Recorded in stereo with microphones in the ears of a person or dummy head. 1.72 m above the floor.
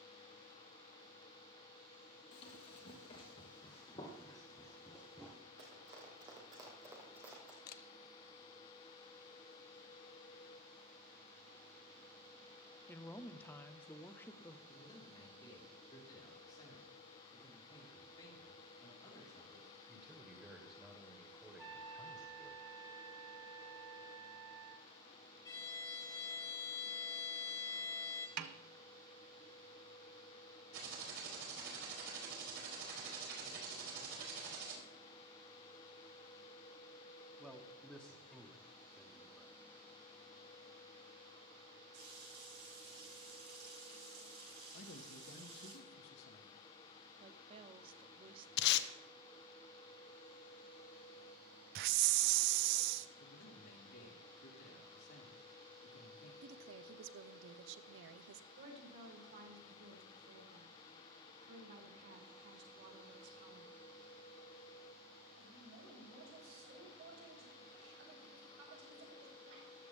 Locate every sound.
2.3 s running footsteps: 35° left (ahead or behind), 2 m; by 5.4 s 10° right (ahead or behind), 1.8 m
5.6 s running footsteps: 40° right (ahead or behind), 4.5 m; by 7.6 s 5° right (ahead or behind), 3.5 m
7.7 s a camera shutter: 50° left (ahead or behind), 0.6 m
12.9 s a woman speaking: 10° left (ahead or behind), 0.7 m
14.7 s a man speaking: 20° left (ahead or behind), 5 m
19.9 s a man speaking: 10° right (ahead or behind), 1.3 m
21.6 s a trumpet: 25° right (ahead or behind), 4.5 m
25.4 s a violin: 20° left (ahead or behind), 1.3 m
28.4 s a snare drum: 60° right (ahead or behind), 0.8 m
30.7 s typing on a keyboard: 60° right (ahead or behind), 5 m
37.4 s a man speaking: 5° right (ahead or behind), 1.1 m
41.9 s a running tap: 70° right (ahead or behind), 6.5 m
44.7 s a man speaking: 60° left (ahead or behind), 1.2 m
47.2 s a woman speaking: 30° right (ahead or behind), 0.6 m
48.6 s tape being pulled: 65° left (ahead or behind), 0.8 m
51.8 s a hiss: 60° right (ahead or behind), 0.6 m
53.2 s a man speaking: 70° left (ahead or behind), 3.5 m
56.4 s a woman speaking: 70° right (ahead or behind), 0.8 m
58.6 s a woman speaking: 60° right (ahead or behind), 3 m
65.3 s a woman speaking: 80° right, 7.5 m